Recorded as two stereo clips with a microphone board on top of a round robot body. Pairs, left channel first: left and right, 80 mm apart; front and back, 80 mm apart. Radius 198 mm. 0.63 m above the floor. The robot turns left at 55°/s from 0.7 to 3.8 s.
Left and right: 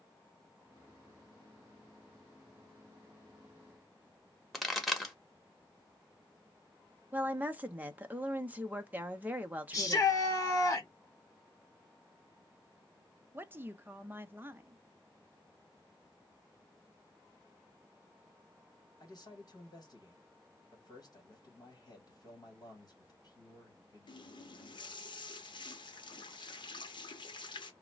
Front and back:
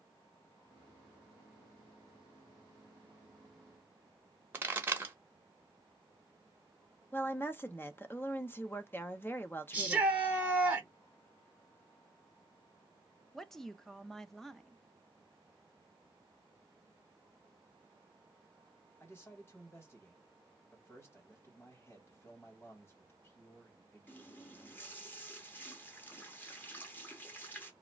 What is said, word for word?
Well, I must admit, the Ullerans who work there are very well treated. Shit! What do you call my line? I decided to investigate. But first, I lifted my head to fill my lungs with pure and big.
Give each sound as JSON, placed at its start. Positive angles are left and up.
{"t": 4.5, "sound": "a pop", "azimuth_deg": 175, "distance_m": 1.2}
{"t": 7.1, "sound": "a woman speaking", "azimuth_deg": -35, "distance_m": 0.8}
{"t": 9.7, "sound": "a shout", "azimuth_deg": 115, "distance_m": 0.9}
{"t": 13.3, "sound": "a woman speaking", "azimuth_deg": -80, "distance_m": 0.7}
{"t": 19.0, "sound": "a man speaking", "azimuth_deg": 60, "distance_m": 1.6}
{"t": 24.1, "sound": "a running tap", "azimuth_deg": 70, "distance_m": 0.9}